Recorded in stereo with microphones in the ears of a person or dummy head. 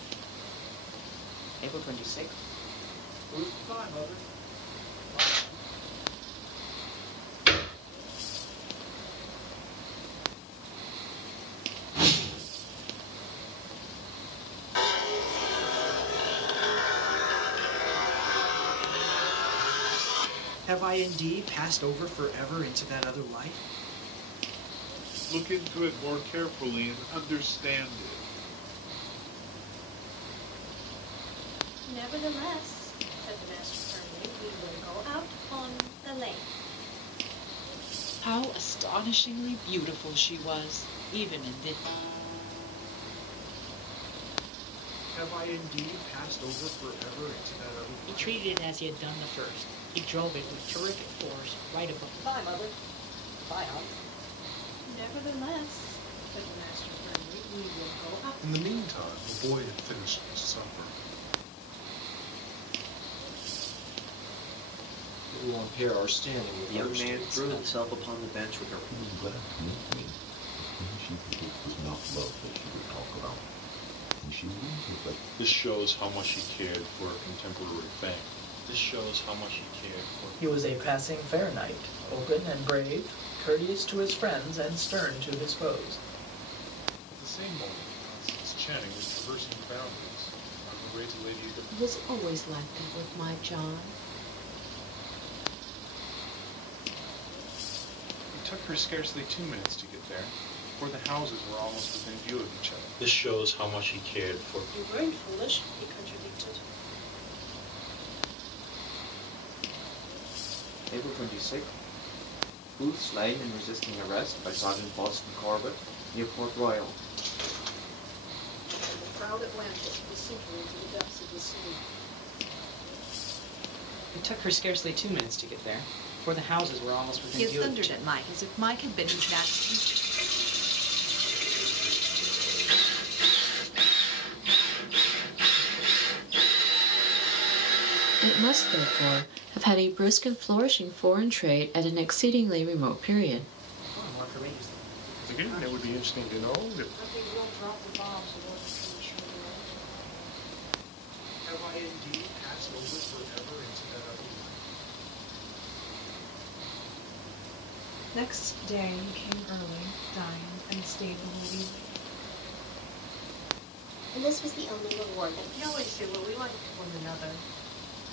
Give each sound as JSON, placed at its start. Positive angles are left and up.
{"t": 1.6, "sound": "a man speaking", "side_deg": 35, "distance_m": 0.5}
{"t": 3.6, "sound": "a man speaking", "side_deg": 0, "distance_m": 2.5}
{"t": 5.2, "sound": "dishes clattering", "side_deg": -10, "distance_m": 0.5}
{"t": 7.5, "sound": "a thud", "side_deg": -5, "distance_m": 2.5}
{"t": 11.9, "sound": "a whoosh", "side_deg": -15, "distance_m": 0.6}
{"t": 14.8, "sound": "a zipper", "side_deg": 65, "distance_m": 0.6}
{"t": 20.7, "sound": "a man speaking", "side_deg": -75, "distance_m": 0.8}
{"t": 25.3, "sound": "a man speaking", "side_deg": -15, "distance_m": 0.5}
{"t": 31.9, "sound": "a woman speaking", "side_deg": 0, "distance_m": 2.5}
{"t": 38.2, "sound": "a woman speaking", "side_deg": 35, "distance_m": 0.5}
{"t": 41.8, "sound": "a guitar", "side_deg": 35, "distance_m": 1.7}
{"t": 45.1, "sound": "a man speaking", "side_deg": 10, "distance_m": 1.0}
{"t": 48.1, "sound": "a man speaking", "side_deg": -40, "distance_m": 0.7}
{"t": 52.2, "sound": "a man speaking", "side_deg": 15, "distance_m": 1.5}
{"t": 54.9, "sound": "a woman speaking", "side_deg": 20, "distance_m": 1.1}
{"t": 58.4, "sound": "a man speaking", "side_deg": -60, "distance_m": 0.8}
{"t": 65.3, "sound": "a man speaking", "side_deg": 40, "distance_m": 1.9}
{"t": 66.7, "sound": "a man speaking", "side_deg": -10, "distance_m": 1.1}
{"t": 68.9, "sound": "a man speaking", "side_deg": -15, "distance_m": 0.9}
{"t": 75.4, "sound": "a man speaking", "side_deg": 20, "distance_m": 0.7}
{"t": 78.7, "sound": "a man speaking", "side_deg": -25, "distance_m": 1.0}
{"t": 80.4, "sound": "a man speaking", "side_deg": -10, "distance_m": 1.0}
{"t": 87.1, "sound": "a man speaking", "side_deg": 20, "distance_m": 1.3}
{"t": 91.7, "sound": "a woman speaking", "side_deg": -50, "distance_m": 1.0}
{"t": 98.3, "sound": "a man speaking", "side_deg": -5, "distance_m": 0.8}
{"t": 103.0, "sound": "a man speaking", "side_deg": 5, "distance_m": 2.0}
{"t": 104.7, "sound": "a woman speaking", "side_deg": 5, "distance_m": 2.5}
{"t": 110.9, "sound": "a man speaking", "side_deg": 20, "distance_m": 0.7}
{"t": 117.2, "sound": "footsteps", "side_deg": -10, "distance_m": 2.0}
{"t": 119.0, "sound": "a woman speaking", "side_deg": -5, "distance_m": 1.4}
{"t": 124.1, "sound": "a man speaking", "side_deg": -30, "distance_m": 1.0}
{"t": 127.4, "sound": "a woman speaking", "side_deg": -70, "distance_m": 0.6}
{"t": 128.9, "sound": "a running tap", "side_deg": 5, "distance_m": 1.3}
{"t": 132.7, "sound": "a drill", "side_deg": -30, "distance_m": 0.8}
{"t": 138.2, "sound": "a woman speaking", "side_deg": -75, "distance_m": 0.6}
{"t": 144.0, "sound": "a man speaking", "side_deg": -70, "distance_m": 1.0}
{"t": 145.3, "sound": "a man speaking", "side_deg": 60, "distance_m": 0.6}
{"t": 147.0, "sound": "a woman speaking", "side_deg": 30, "distance_m": 1.9}
{"t": 151.4, "sound": "a man speaking", "side_deg": 0, "distance_m": 2.0}
{"t": 158.1, "sound": "a woman speaking", "side_deg": 65, "distance_m": 0.6}
{"t": 164.1, "sound": "a woman speaking", "side_deg": 5, "distance_m": 1.9}
{"t": 165.5, "sound": "a woman speaking", "side_deg": 5, "distance_m": 2.5}